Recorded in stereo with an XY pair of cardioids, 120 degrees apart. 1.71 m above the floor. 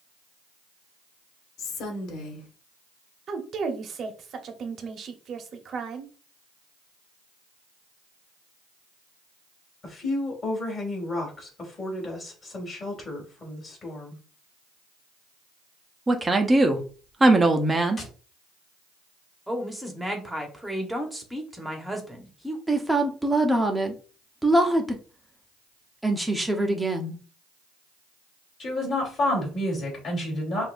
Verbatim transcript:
Sunday. How dare you say such a thing to me, she fiercely cried. A few overhanging rocks afforded us some shelter from the storm. What can I do? I'm an old man. Oh, Missus Magpie, pray don't speak to my husband. He... They found blood on it. Blood! And she shivered again. She was not fond of music, and she did not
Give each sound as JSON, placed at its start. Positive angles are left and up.
{"t": 1.6, "sound": "a woman speaking", "azimuth_deg": 70, "distance_m": 1.6}
{"t": 3.3, "sound": "a woman speaking", "azimuth_deg": -50, "distance_m": 1.0}
{"t": 9.8, "sound": "a woman speaking", "azimuth_deg": 25, "distance_m": 2.5}
{"t": 16.1, "sound": "a woman speaking", "azimuth_deg": -15, "distance_m": 0.9}
{"t": 18.0, "sound": "tapping", "azimuth_deg": 30, "distance_m": 1.8}
{"t": 19.5, "sound": "a woman speaking", "azimuth_deg": -5, "distance_m": 1.3}
{"t": 22.7, "sound": "a woman speaking", "azimuth_deg": -5, "distance_m": 1.0}
{"t": 28.6, "sound": "a woman speaking", "azimuth_deg": 35, "distance_m": 3.5}